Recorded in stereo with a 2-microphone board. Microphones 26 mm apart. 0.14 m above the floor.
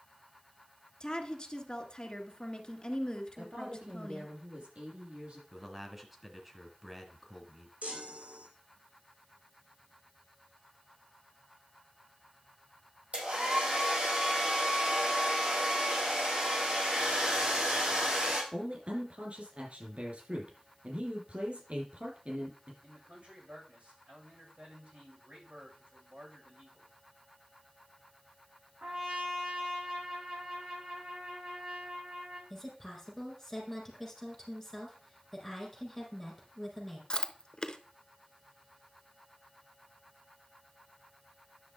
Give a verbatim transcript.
Tad hitched his belt tighter before making any move to approach the pony. There when he was eighty years ago with a lavish expenditure of bread and cold meat. Only unconscious action bears fruit, and he who plays a part in it... In the country of darkness, Alexander fed and tamed great birds which were larger than eagles. Is it possible, said Monte Cristo to himself, that I can have met with a man?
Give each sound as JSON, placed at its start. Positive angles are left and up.
{"t": 1.0, "sound": "a woman speaking", "side_deg": 35, "distance_m": 1.9}
{"t": 3.4, "sound": "a woman speaking", "side_deg": -70, "distance_m": 5.5}
{"t": 5.5, "sound": "a man speaking", "side_deg": -5, "distance_m": 1.7}
{"t": 7.8, "sound": "a chime", "side_deg": -75, "distance_m": 2.5}
{"t": 13.1, "sound": "a hair dryer", "side_deg": -65, "distance_m": 5.5}
{"t": 18.5, "sound": "a man speaking", "side_deg": -55, "distance_m": 4.0}
{"t": 22.8, "sound": "a man speaking", "side_deg": -75, "distance_m": 9.0}
{"t": 28.8, "sound": "a trumpet", "side_deg": -75, "distance_m": 3.0}
{"t": 32.5, "sound": "a woman speaking", "side_deg": 0, "distance_m": 5.5}
{"t": 37.1, "sound": "chewing", "side_deg": 40, "distance_m": 0.8}